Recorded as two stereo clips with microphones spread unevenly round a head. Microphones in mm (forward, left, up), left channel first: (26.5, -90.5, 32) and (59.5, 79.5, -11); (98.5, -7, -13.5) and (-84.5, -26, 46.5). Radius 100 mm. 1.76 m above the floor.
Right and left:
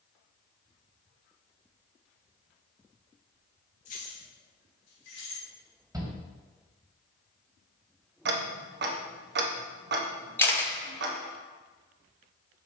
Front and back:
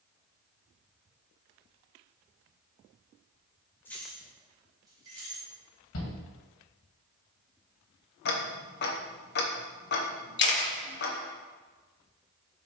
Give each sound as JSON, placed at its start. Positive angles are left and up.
{"t": 3.9, "sound": "keys jangling", "azimuth_deg": -85, "distance_m": 1.1}
{"t": 5.9, "sound": "a shout", "azimuth_deg": 5, "distance_m": 1.9}
{"t": 8.2, "sound": "ticking", "azimuth_deg": 50, "distance_m": 0.9}
{"t": 10.4, "sound": "a camera shutter", "azimuth_deg": -20, "distance_m": 1.3}